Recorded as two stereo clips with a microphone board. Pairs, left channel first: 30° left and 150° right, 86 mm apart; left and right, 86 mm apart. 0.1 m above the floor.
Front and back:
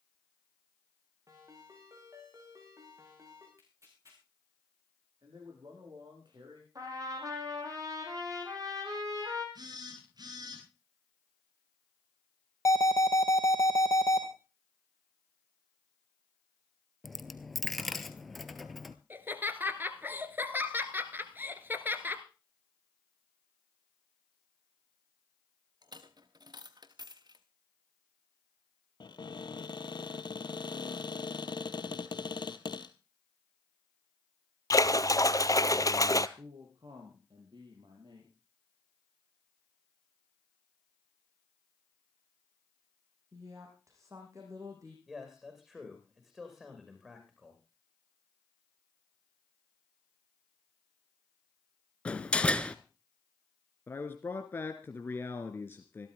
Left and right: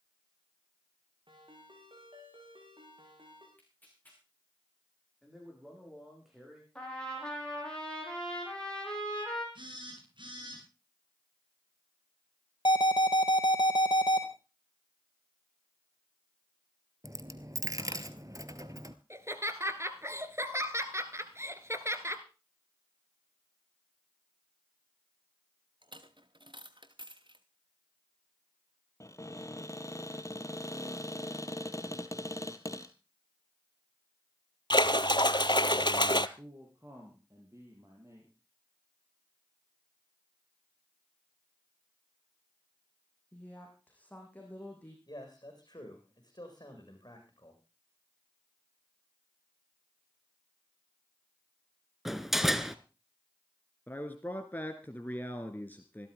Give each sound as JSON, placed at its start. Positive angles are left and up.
{"t": 1.3, "sound": "a ringtone", "azimuth_deg": -100, "distance_m": 6.0}
{"t": 3.6, "sound": "tearing paper", "azimuth_deg": 160, "distance_m": 5.0}
{"t": 5.2, "sound": "a man speaking", "azimuth_deg": 180, "distance_m": 7.0}
{"t": 6.8, "sound": "a trumpet", "azimuth_deg": 170, "distance_m": 5.0}
{"t": 9.6, "sound": "a phone buzzing", "azimuth_deg": -115, "distance_m": 6.5}
{"t": 12.7, "sound": "an alarm", "azimuth_deg": 75, "distance_m": 3.0}
{"t": 17.0, "sound": "a dropped coin", "azimuth_deg": -60, "distance_m": 1.0}
{"t": 19.1, "sound": "laughter", "azimuth_deg": -105, "distance_m": 1.4}
{"t": 25.8, "sound": "a dropped coin", "azimuth_deg": -115, "distance_m": 1.2}
{"t": 29.0, "sound": "a cupboard door", "azimuth_deg": 40, "distance_m": 1.1}
{"t": 34.7, "sound": "a splash", "azimuth_deg": 70, "distance_m": 0.5}
{"t": 36.4, "sound": "a man speaking", "azimuth_deg": -145, "distance_m": 4.0}
{"t": 43.3, "sound": "a woman speaking", "azimuth_deg": 160, "distance_m": 5.5}
{"t": 45.1, "sound": "a man speaking", "azimuth_deg": 125, "distance_m": 7.5}
{"t": 52.0, "sound": "a door slam", "azimuth_deg": -10, "distance_m": 0.8}
{"t": 53.9, "sound": "a man speaking", "azimuth_deg": 50, "distance_m": 1.6}